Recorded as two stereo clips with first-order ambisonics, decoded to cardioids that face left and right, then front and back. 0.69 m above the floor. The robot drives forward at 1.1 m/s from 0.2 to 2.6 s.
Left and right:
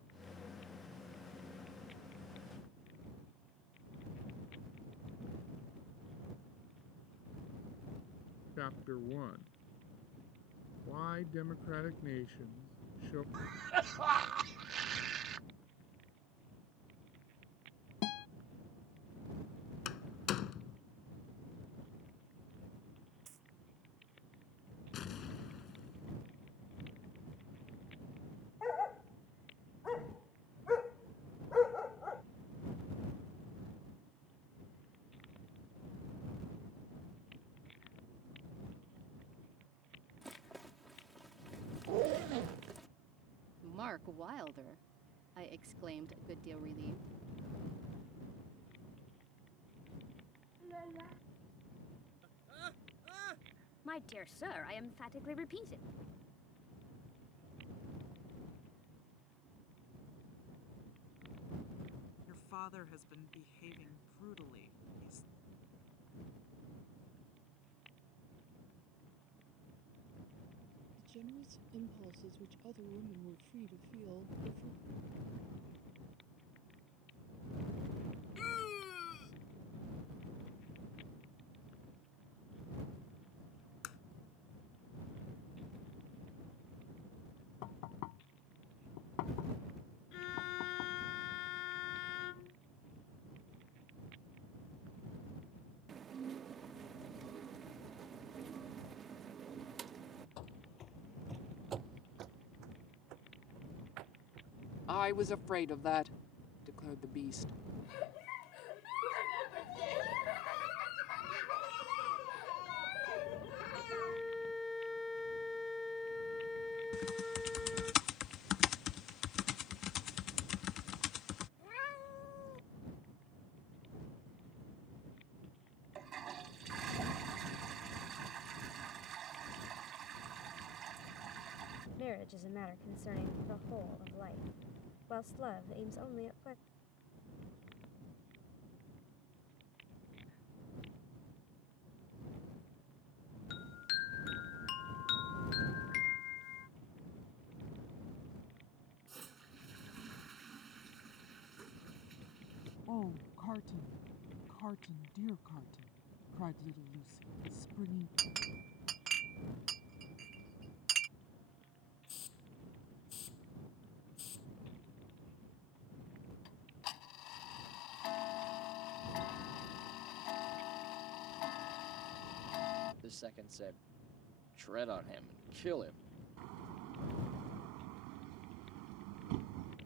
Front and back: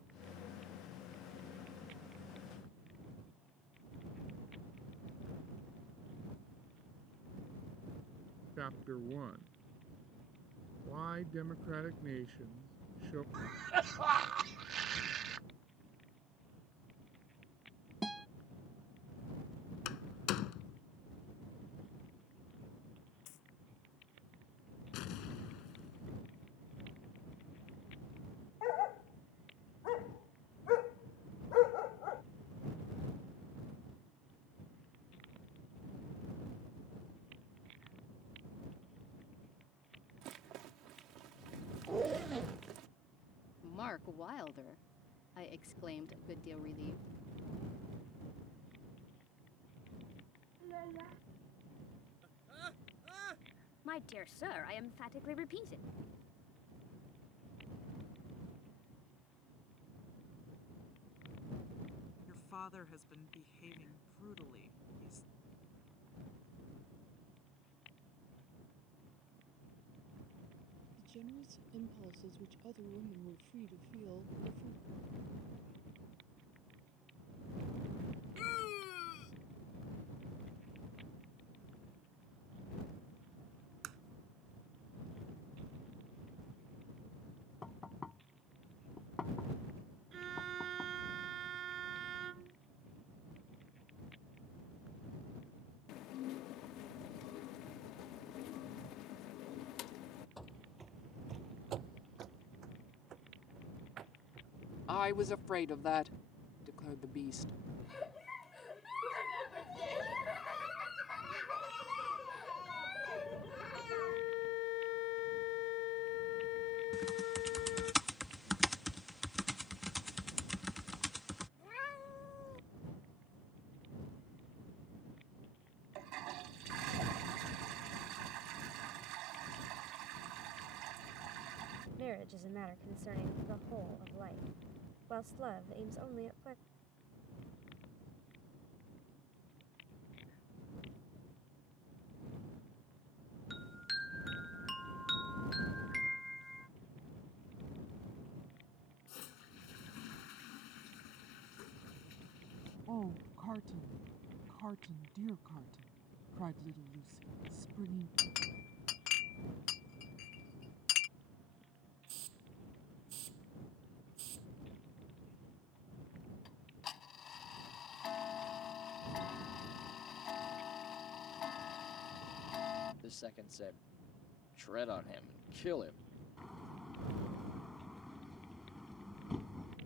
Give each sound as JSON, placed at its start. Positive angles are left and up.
{"t": 8.6, "sound": "a man speaking", "azimuth_deg": 115}
{"t": 13.3, "sound": "a cough", "azimuth_deg": -135}
{"t": 18.0, "sound": "a guitar", "azimuth_deg": 95}
{"t": 19.9, "sound": "a door slam", "azimuth_deg": 40}
{"t": 23.2, "sound": "a dropped coin", "azimuth_deg": -30}
{"t": 24.9, "sound": "an explosion", "azimuth_deg": 30}
{"t": 28.6, "sound": "a dog barking", "azimuth_deg": 15}
{"t": 40.2, "sound": "a rattle", "azimuth_deg": -175}
{"t": 41.9, "sound": "a zipper", "azimuth_deg": -105}
{"t": 43.6, "sound": "a woman speaking", "azimuth_deg": -50}
{"t": 50.6, "sound": "a child speaking", "azimuth_deg": -170}
{"t": 52.2, "sound": "a scream", "azimuth_deg": -120}
{"t": 53.9, "sound": "a woman speaking", "azimuth_deg": 20}
{"t": 62.3, "sound": "a woman speaking", "azimuth_deg": 70}
{"t": 71.0, "sound": "a woman speaking", "azimuth_deg": -135}
{"t": 78.4, "sound": "a scream", "azimuth_deg": 35}
{"t": 83.8, "sound": "a crack", "azimuth_deg": 135}
{"t": 87.6, "sound": "knocking", "azimuth_deg": 75}
{"t": 90.1, "sound": "a violin", "azimuth_deg": 120}
{"t": 95.9, "sound": "dishes clattering", "azimuth_deg": -30}
{"t": 100.4, "sound": "running footsteps", "azimuth_deg": 85}
{"t": 104.9, "sound": "a woman speaking", "azimuth_deg": 45}
{"t": 107.8, "sound": "a giggle", "azimuth_deg": 75}
{"t": 113.9, "sound": "a flute", "azimuth_deg": 5}
{"t": 116.9, "sound": "typing on a keyboard", "azimuth_deg": 85}
{"t": 121.6, "sound": "a cat meowing", "azimuth_deg": 60}
{"t": 126.0, "sound": "a toilet flushing", "azimuth_deg": -145}
{"t": 132.0, "sound": "a woman speaking", "azimuth_deg": 130}
{"t": 143.5, "sound": "a chime", "azimuth_deg": 90}
{"t": 149.1, "sound": "a toilet flushing", "azimuth_deg": -20}
{"t": 152.9, "sound": "a woman speaking", "azimuth_deg": 120}
{"t": 158.2, "sound": "a clink", "azimuth_deg": -30}
{"t": 162.1, "sound": "a hiss", "azimuth_deg": 145}
{"t": 166.4, "sound": "ticking", "azimuth_deg": 60}
{"t": 173.0, "sound": "a man speaking", "azimuth_deg": -45}
{"t": 176.4, "sound": "a door slam", "azimuth_deg": -85}